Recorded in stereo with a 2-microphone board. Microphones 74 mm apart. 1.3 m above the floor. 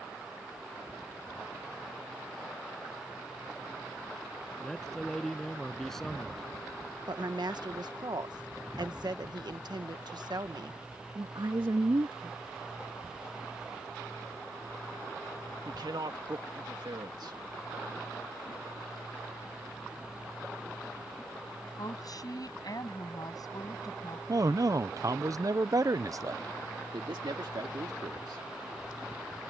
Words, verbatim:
Let the Lady Norma be summoned. But my master was cross, and said that he intended to sell me. And why is unusual? He cannot brook interference. Both she and her house were hypocrites. Oh no, Tom was never better in his life. Did this never strike you as curious?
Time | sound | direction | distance
4.6 | a man speaking | 5° left (ahead or behind) | ?
7.1 | a woman speaking | 65° right (ahead or behind) | ?
11.2 | a woman speaking | 70° right (ahead or behind) | ?
15.7 | a woman speaking | 70° right (ahead or behind) | ?
21.8 | a woman speaking | 55° left (ahead or behind) | ?
24.3 | a man speaking | 45° right (ahead or behind) | ?
26.9 | a man speaking | 85° right | ?